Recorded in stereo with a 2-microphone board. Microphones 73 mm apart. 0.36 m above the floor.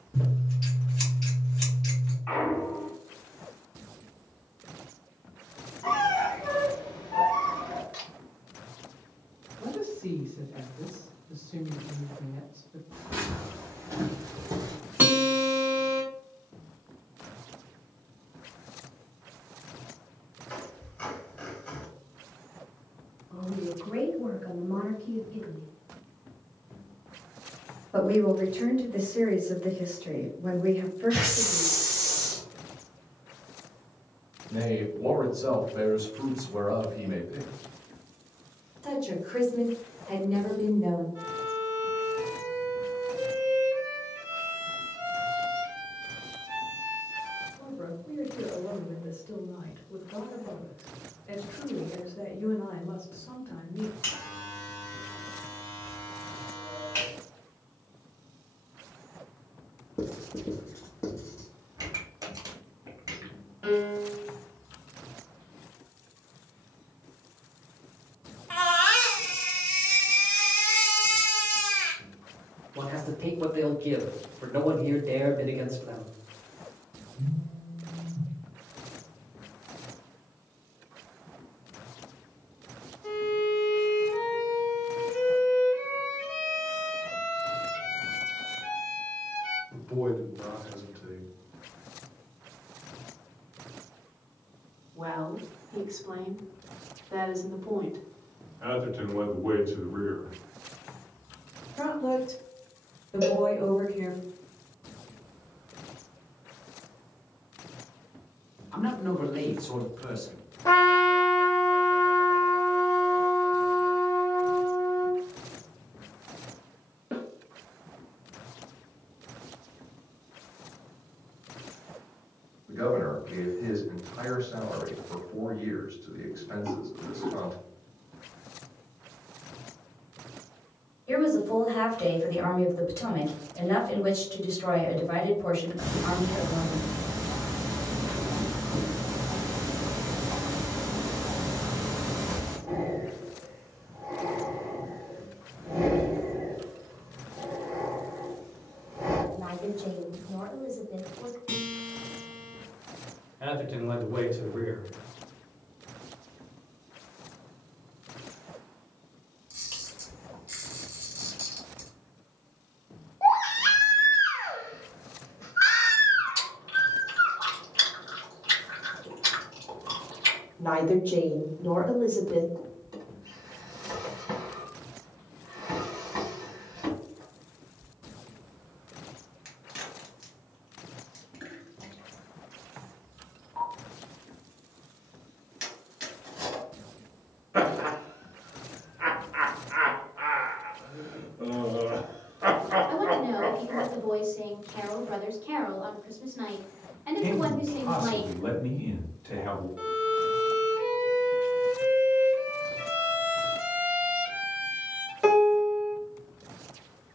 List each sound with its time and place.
0.1 s scissors: centre (ahead or behind), 1.3 m
2.3 s a clunk: 15° left (ahead or behind), 1.0 m
5.8 s a squeak: 65° left (ahead or behind), 0.7 m
7.9 s a camera shutter: 20° right (ahead or behind), 1.3 m
9.6 s a woman speaking: 25° right (ahead or behind), 1.2 m
12.9 s footsteps: 25° right (ahead or behind), 1.2 m; by 14.8 s 60° right (ahead or behind), 0.6 m
15.0 s a guitar: 25° right (ahead or behind), 0.9 m
20.5 s a squeak: 20° left (ahead or behind), 0.7 m
23.3 s a woman speaking: 15° left (ahead or behind), 1.7 m
27.9 s a woman speaking: 20° right (ahead or behind), 1.2 m
31.1 s a hiss: 10° right (ahead or behind), 1.4 m
34.5 s a man speaking: 50° right (ahead or behind), 1.9 m
38.8 s a woman speaking: 10° right (ahead or behind), 1.1 m
41.1 s a violin: 35° right (ahead or behind), 1.1 m
47.6 s a woman speaking: 30° left (ahead or behind), 1.1 m
54.0 s a buzzer: 30° left (ahead or behind), 1.2 m
60.0 s writing: 40° left (ahead or behind), 0.7 m
61.8 s a pop: 60° right (ahead or behind), 0.7 m
63.6 s a piano: 30° right (ahead or behind), 1.2 m
68.5 s a baby crying: 25° left (ahead or behind), 0.7 m
72.8 s a man speaking: 30° right (ahead or behind), 0.9 m
77.2 s a phone buzzing: 5° right (ahead or behind), 1.1 m
83.0 s a violin: 15° left (ahead or behind), 1.0 m
89.7 s a man speaking: 20° right (ahead or behind), 1.5 m
94.9 s a woman speaking: 45° right (ahead or behind), 1.6 m
98.6 s a man speaking: 30° right (ahead or behind), 1.4 m
101.8 s a woman speaking: 40° left (ahead or behind), 1.3 m
103.2 s a cowbell: 35° right (ahead or behind), 1.9 m
108.7 s a man speaking: 5° left (ahead or behind), 0.9 m
110.7 s a trumpet: 45° left (ahead or behind), 0.6 m
117.1 s a snare drum: 25° right (ahead or behind), 1.1 m
122.7 s a man speaking: 40° right (ahead or behind), 1.6 m
126.7 s a rattle: 15° right (ahead or behind), 1.6 m
131.1 s a woman speaking: 40° left (ahead or behind), 1.6 m
135.8 s ticking: 50° right (ahead or behind), 1.8 m
142.7 s breathing: 35° right (ahead or behind), 1.4 m
149.3 s a woman speaking: 25° right (ahead or behind), 1.9 m
151.5 s a guitar: 30° right (ahead or behind), 1.8 m
153.4 s a man speaking: 20° right (ahead or behind), 0.8 m
159.5 s a camera shutter: 25° right (ahead or behind), 0.9 m
163.2 s a baby crying: 40° left (ahead or behind), 0.7 m
166.3 s chewing: 40° right (ahead or behind), 2.0 m
170.6 s a woman speaking: 25° left (ahead or behind), 0.9 m
172.6 s a drawer: 65° right (ahead or behind), 1.5 m
179.4 s a crack: 10° right (ahead or behind), 1.5 m
186.2 s cutlery clinking: 30° right (ahead or behind), 1.8 m
187.5 s laughter: 40° right (ahead or behind), 1.2 m
192.9 s a woman speaking: 25° right (ahead or behind), 1.1 m
197.2 s a man speaking: 20° left (ahead or behind), 1.3 m
199.8 s a violin: 15° right (ahead or behind), 0.5 m
205.2 s a piano: 5° right (ahead or behind), 0.5 m